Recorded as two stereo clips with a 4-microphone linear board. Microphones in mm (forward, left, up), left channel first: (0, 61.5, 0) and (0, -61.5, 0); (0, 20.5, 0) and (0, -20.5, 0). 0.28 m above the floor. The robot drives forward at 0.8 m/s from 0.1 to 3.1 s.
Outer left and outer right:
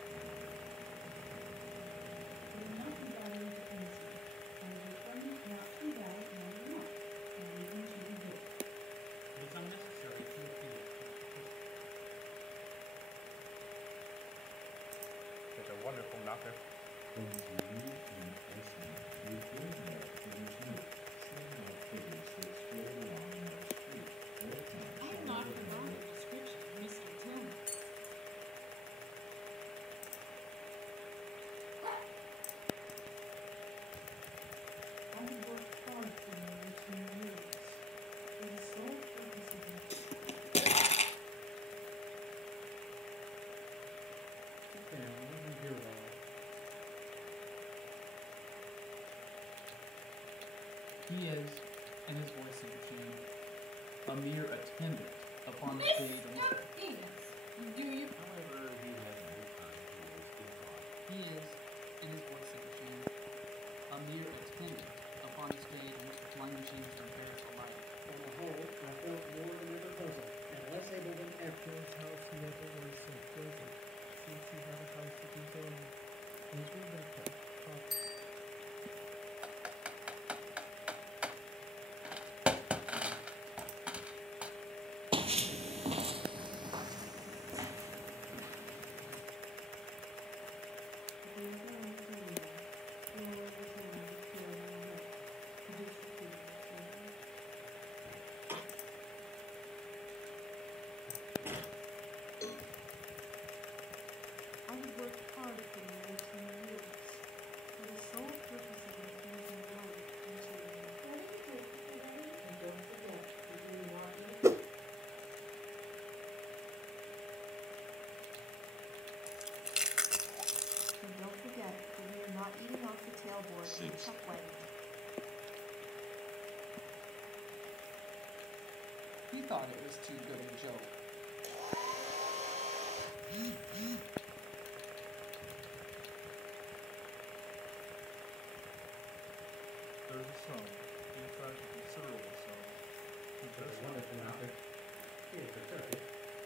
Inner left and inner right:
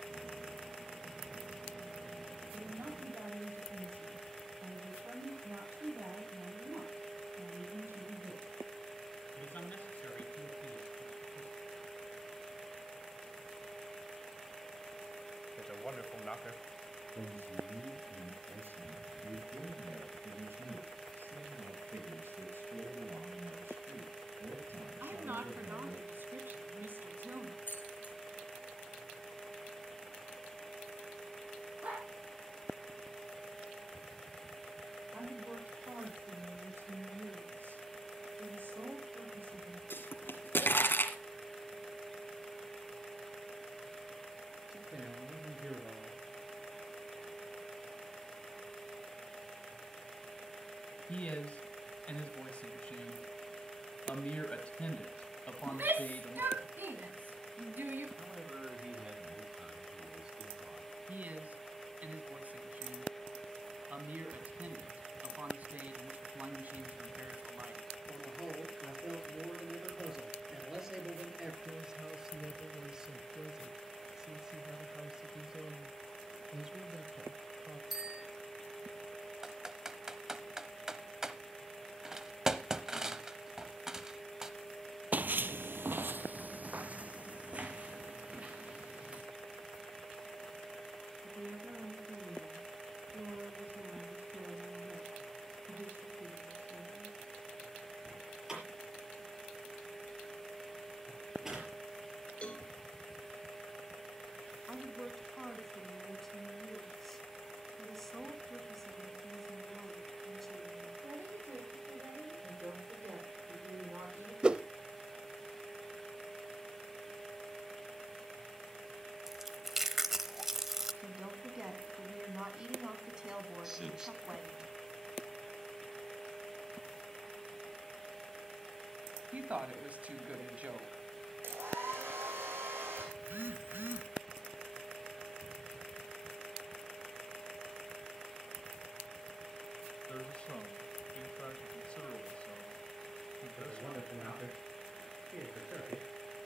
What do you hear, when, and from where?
2.5 s a woman speaking: 75° right (ahead or behind), 7.5 m
9.4 s a man speaking: 30° left (ahead or behind), 5 m
15.6 s a man speaking: 20° left (ahead or behind), 1.2 m
17.1 s a man speaking: 75° right (ahead or behind), 5 m
19.5 s a man speaking: 75° right (ahead or behind), 7 m
25.0 s a woman speaking: 60° right (ahead or behind), 3 m
27.7 s keys jangling: 50° left (ahead or behind), 2 m
31.8 s a dog barking: 40° right (ahead or behind), 5 m
35.1 s a woman speaking: 65° right (ahead or behind), 9 m
39.9 s a pop: 65° left (ahead or behind), 1.9 m
44.7 s a man speaking: 15° right (ahead or behind), 4.5 m
51.1 s a man speaking: 30° left (ahead or behind), 1.5 m
55.7 s a shout: 60° right (ahead or behind), 2 m
58.2 s a man speaking: 20° right (ahead or behind), 3 m
61.1 s a man speaking: 40° right (ahead or behind), 1.8 m
68.1 s a man speaking: 15° right (ahead or behind), 4.5 m
71.6 s a woman speaking: 20° right (ahead or behind), 0.9 m
77.9 s a bell: centre (ahead or behind), 5 m
79.4 s typing on a keyboard: 10° right (ahead or behind), 0.9 m
85.1 s footsteps: 50° right (ahead or behind), 0.5 m; by 89.2 s 20° right (ahead or behind), 2.5 m
91.2 s a woman speaking: 65° right (ahead or behind), 3 m
98.0 s a door slam: 20° right (ahead or behind), 5 m
102.4 s a cowbell: 25° left (ahead or behind), 1.3 m
104.7 s a woman speaking: 10° left (ahead or behind), 3 m
111.0 s a woman speaking: 70° right (ahead or behind), 6 m
112.4 s a woman speaking: 80° right, 8.5 m
114.4 s a whoosh: 25° right (ahead or behind), 0.6 m
119.3 s chewing: 5° right (ahead or behind), 1.1 m
121.0 s a woman speaking: 25° right (ahead or behind), 2.5 m
123.6 s a man speaking: 5° right (ahead or behind), 2 m
129.3 s a woman speaking: 40° right (ahead or behind), 2 m
131.4 s a hair dryer: 70° right (ahead or behind), 4.5 m
133.2 s a phone buzzing: 65° right (ahead or behind), 1.0 m
140.1 s a man speaking: 30° left (ahead or behind), 1.4 m
143.6 s a man speaking: 25° right (ahead or behind), 4.5 m